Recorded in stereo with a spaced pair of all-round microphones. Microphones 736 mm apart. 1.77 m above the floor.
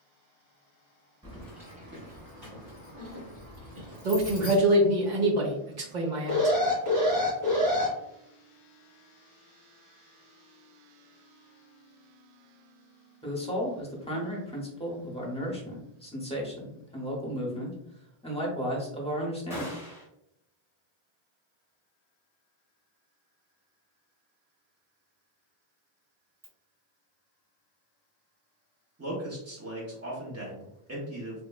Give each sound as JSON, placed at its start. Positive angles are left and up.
{"t": 1.2, "sound": "keys jangling", "side_deg": 10, "distance_m": 0.8}
{"t": 4.0, "sound": "a man speaking", "side_deg": -80, "distance_m": 0.9}
{"t": 6.3, "sound": "an alarm", "side_deg": -85, "distance_m": 1.6}
{"t": 13.2, "sound": "a man speaking", "side_deg": 10, "distance_m": 0.8}
{"t": 19.5, "sound": "a gunshot", "side_deg": -5, "distance_m": 1.0}
{"t": 26.4, "sound": "a ringtone", "side_deg": -30, "distance_m": 1.4}
{"t": 29.0, "sound": "a man speaking", "side_deg": -20, "distance_m": 0.7}